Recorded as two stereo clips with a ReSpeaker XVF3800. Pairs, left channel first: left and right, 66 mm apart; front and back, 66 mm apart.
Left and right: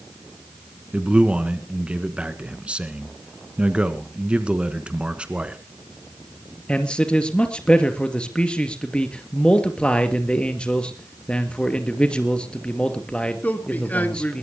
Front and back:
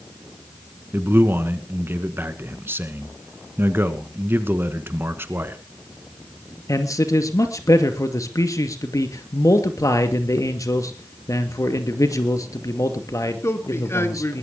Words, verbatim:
They blew on it and gave it back to him, saying, "Now go and give the letter to Mark's wife." Hence it is much better for the species to be multiplied in the angels than for individuals to be multiplied Don't in the one species.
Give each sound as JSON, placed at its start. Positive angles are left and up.
{"t": 0.9, "sound": "a man speaking", "azimuth_deg": -150, "distance_m": 1.4}
{"t": 6.7, "sound": "a man speaking", "azimuth_deg": 15, "distance_m": 2.5}
{"t": 13.4, "sound": "a man speaking", "azimuth_deg": 30, "distance_m": 2.5}